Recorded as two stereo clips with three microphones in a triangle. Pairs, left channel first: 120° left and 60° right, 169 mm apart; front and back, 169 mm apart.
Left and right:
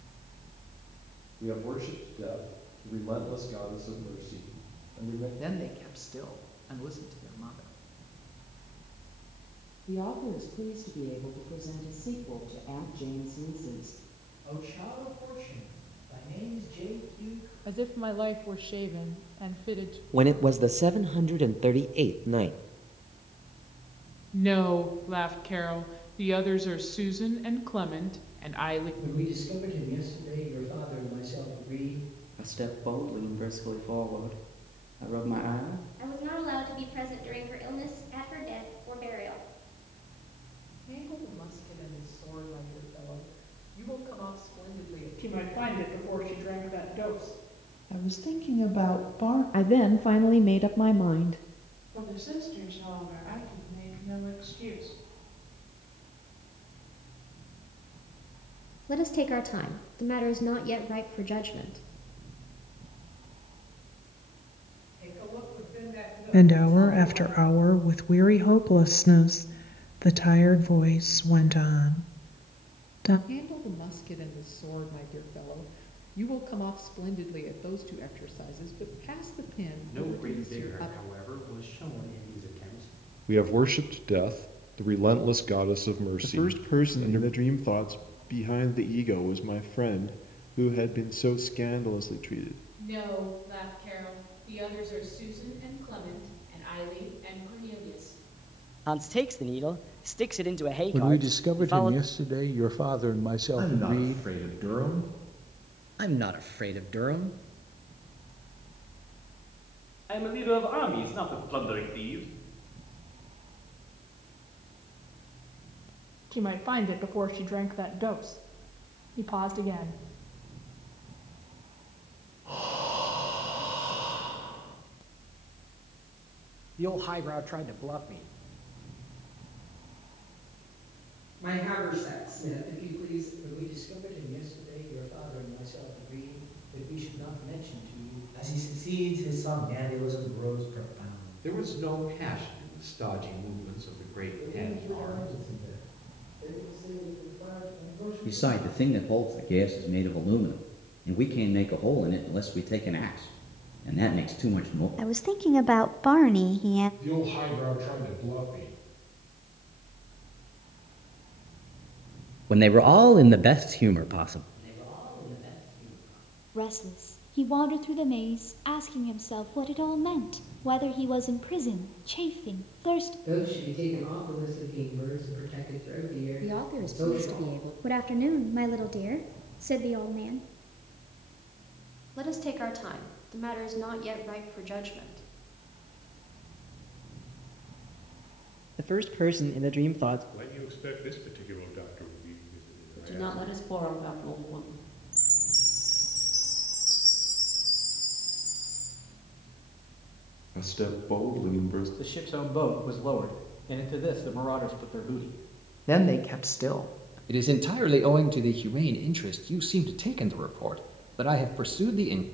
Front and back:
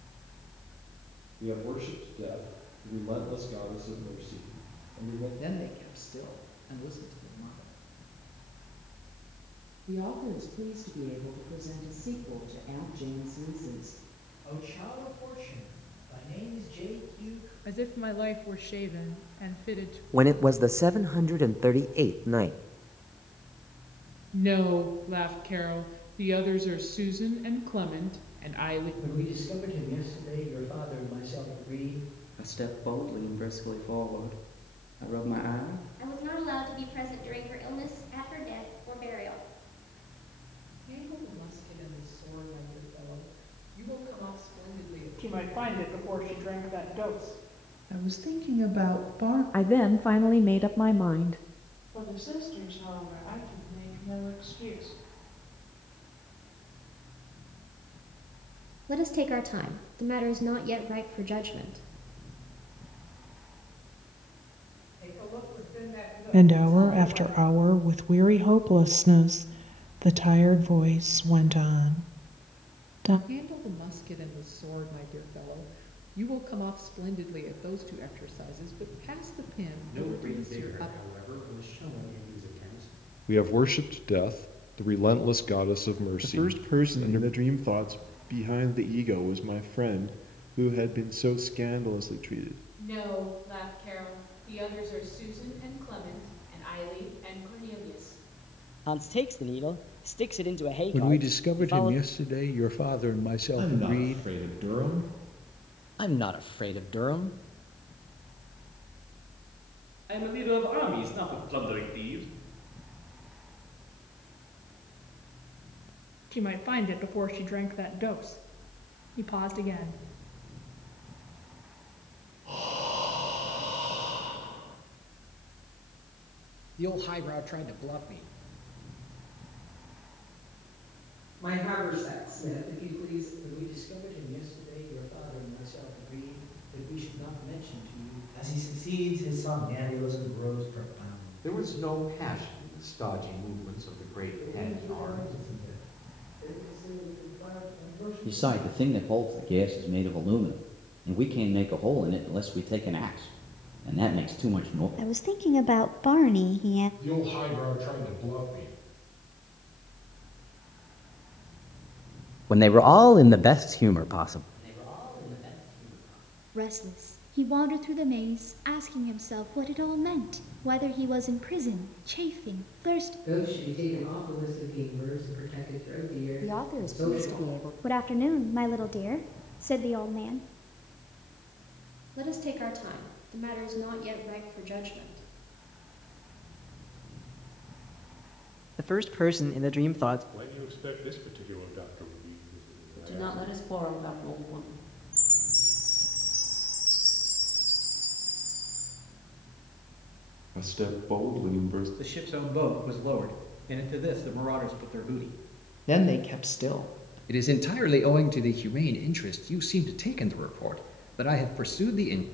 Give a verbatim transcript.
We have worshipped death, the relentless goddess of mercy. And then they kept still and listened to their mother. The author is pleased to be able to present a sequel to Aunt Jane's Nieces. O child of fortune, thy name is J Q. As if my life were shaven and fitted to... When it was the seven hundred thirty-eighth night. No, laughed Carol. The others are Susan and Clement, and I... When we discovered him yesterday, your father and myself agreed. I stepped boldly and briskly forward. I rubbed my eye. I was not allowed to be present during her illness, at her death, or burial. Handle the musket and the sword, my dear fellow. You will come off splendidly. She might find it before she drank that dose. I was thinking about Bar... I then finally made up my mind. For the sisters, however, I can make no excuse. Let us take our time. The matter is not yet ripe for judgment. Take a look within that... And hour after hour, with weary hopelessness, the tired voice went on. Handle the musket and the sword, my dear fellow. You will come off splendidly at those two exercises, but pass the pin. No great vigor, however, was shown in these attempts. We have worshipped death, the relentless goddess of mercy. The first person in the dream thoughts behind the ego was my friend, who had been so scandalously treated. No, laughed Carol. The others are Susan and Clement, and Eileen and Cornelius. Hans takes the needle, sticks it into a hay cart. When we discovered him yesterday, your father and myself agreed. I'm not afraid of Durham. I'm not afraid of Durham. I am a leader of armies, not of plundering thieves. She might find it before she drank that dose. He paused again. The old highbrow tried to bluff me. My haversack, Smith, if you please. When we discovered him yesterday, your father and myself agreed that we should not mention to you. As he succeeds, his somnambulism grows profound. There was no passion in the stodgy movements of the great head arms. Besides, the thing that holds the gas is made of aluminum, and we can't make a hole in it unless we take an axe. And that makes too much noise. I was thinking about Barney, he had... The old highbrow tried to bluff me. When they were all in the best humor possible. They were all in the best humor possible. Restless, he wandered through the maze, asking himself what it all meant, whether he was in prison, chafing, thirsty. Those should be taken off the list of game birds and protected throughout the year. The author is pleased to be able... Good afternoon, my little dear, said the old man. Let us take our time. The matter is not yet ripe for judgment. The first person in the dream thought... Why do you expect this particular doctor would be visiting? Do not let us quarrel about an old woman. I stepped boldly and burst. The ship's own boat was lowered, and into this the marauders put their booty. Then they kept still. It is entirely owing to the humane interest you seem to take in the report that I have pursued the in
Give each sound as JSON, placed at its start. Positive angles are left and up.
{"t": 1.4, "sound": "a man speaking", "azimuth_deg": -130, "distance_m": 3.0}
{"t": 5.4, "sound": "a woman speaking", "azimuth_deg": 30, "distance_m": 2.0}
{"t": 9.9, "sound": "a woman speaking", "azimuth_deg": 180, "distance_m": 2.0}
{"t": 14.4, "sound": "a man speaking", "azimuth_deg": -40, "distance_m": 8.5}
{"t": 17.6, "sound": "a woman speaking", "azimuth_deg": 5, "distance_m": 1.1}
{"t": 20.1, "sound": "a man speaking", "azimuth_deg": -105, "distance_m": 0.6}
{"t": 24.3, "sound": "a woman speaking", "azimuth_deg": -150, "distance_m": 1.6}
{"t": 29.0, "sound": "a man speaking", "azimuth_deg": -80, "distance_m": 6.5}
{"t": 32.4, "sound": "a man speaking", "azimuth_deg": -20, "distance_m": 2.5}
{"t": 36.0, "sound": "a woman speaking", "azimuth_deg": -25, "distance_m": 4.5}
{"t": 40.9, "sound": "a woman speaking", "azimuth_deg": -165, "distance_m": 5.5}
{"t": 45.2, "sound": "a woman speaking", "azimuth_deg": 100, "distance_m": 4.5}
{"t": 47.9, "sound": "a woman speaking", "azimuth_deg": 170, "distance_m": 2.0}
{"t": 49.5, "sound": "a woman speaking", "azimuth_deg": 75, "distance_m": 0.7}
{"t": 51.9, "sound": "a woman speaking", "azimuth_deg": -60, "distance_m": 6.5}
{"t": 58.9, "sound": "a woman speaking", "azimuth_deg": 150, "distance_m": 0.9}
{"t": 65.0, "sound": "a woman speaking", "azimuth_deg": -70, "distance_m": 7.5}
{"t": 66.3, "sound": "a woman speaking", "azimuth_deg": 140, "distance_m": 0.6}
{"t": 73.3, "sound": "a woman speaking", "azimuth_deg": 155, "distance_m": 1.8}
{"t": 79.9, "sound": "a man speaking", "azimuth_deg": -155, "distance_m": 4.0}
{"t": 83.3, "sound": "a man speaking", "azimuth_deg": -30, "distance_m": 0.8}
{"t": 86.2, "sound": "a man speaking", "azimuth_deg": 150, "distance_m": 0.8}
{"t": 92.8, "sound": "a woman speaking", "azimuth_deg": -80, "distance_m": 7.5}
{"t": 98.9, "sound": "a man speaking", "azimuth_deg": 30, "distance_m": 0.5}
{"t": 100.9, "sound": "a man speaking", "azimuth_deg": 5, "distance_m": 0.7}
{"t": 103.6, "sound": "a man speaking", "azimuth_deg": -130, "distance_m": 1.7}
{"t": 106.0, "sound": "a man speaking", "azimuth_deg": -60, "distance_m": 0.7}
{"t": 110.1, "sound": "a man speaking", "azimuth_deg": -160, "distance_m": 3.5}
{"t": 116.3, "sound": "a woman speaking", "azimuth_deg": 5, "distance_m": 1.4}
{"t": 122.5, "sound": "breathing", "azimuth_deg": -135, "distance_m": 5.0}
{"t": 126.8, "sound": "a man speaking", "azimuth_deg": 20, "distance_m": 1.3}
{"t": 131.4, "sound": "a woman speaking", "azimuth_deg": -60, "distance_m": 5.5}
{"t": 133.4, "sound": "a man speaking", "azimuth_deg": -35, "distance_m": 6.5}
{"t": 138.3, "sound": "a man speaking", "azimuth_deg": -40, "distance_m": 7.0}
{"t": 141.4, "sound": "a man speaking", "azimuth_deg": -70, "distance_m": 3.5}
{"t": 144.4, "sound": "a man speaking", "azimuth_deg": -20, "distance_m": 8.5}
{"t": 148.2, "sound": "a man speaking", "azimuth_deg": 120, "distance_m": 1.0}
{"t": 155.0, "sound": "a woman speaking", "azimuth_deg": 35, "distance_m": 0.7}
{"t": 157.0, "sound": "a man speaking", "azimuth_deg": -60, "distance_m": 9.0}
{"t": 162.5, "sound": "a man speaking", "azimuth_deg": -70, "distance_m": 0.5}
{"t": 164.5, "sound": "a man speaking", "azimuth_deg": -85, "distance_m": 7.0}
{"t": 166.6, "sound": "a woman speaking", "azimuth_deg": 175, "distance_m": 0.9}
{"t": 173.2, "sound": "a man speaking", "azimuth_deg": -20, "distance_m": 6.0}
{"t": 176.4, "sound": "a woman speaking", "azimuth_deg": -75, "distance_m": 1.3}
{"t": 177.8, "sound": "a woman speaking", "azimuth_deg": -80, "distance_m": 0.9}
{"t": 182.2, "sound": "a woman speaking", "azimuth_deg": -150, "distance_m": 3.0}
{"t": 188.8, "sound": "a man speaking", "azimuth_deg": -90, "distance_m": 0.8}
{"t": 190.3, "sound": "a man speaking", "azimuth_deg": 120, "distance_m": 3.0}
{"t": 193.0, "sound": "a woman speaking", "azimuth_deg": 60, "distance_m": 3.0}
{"t": 195.1, "sound": "a chime", "azimuth_deg": -100, "distance_m": 4.0}
{"t": 200.6, "sound": "a man speaking", "azimuth_deg": 145, "distance_m": 2.5}
{"t": 202.0, "sound": "a man speaking", "azimuth_deg": 180, "distance_m": 2.0}
{"t": 205.9, "sound": "a woman speaking", "azimuth_deg": 45, "distance_m": 1.5}
{"t": 207.3, "sound": "a man speaking", "azimuth_deg": 0, "distance_m": 1.0}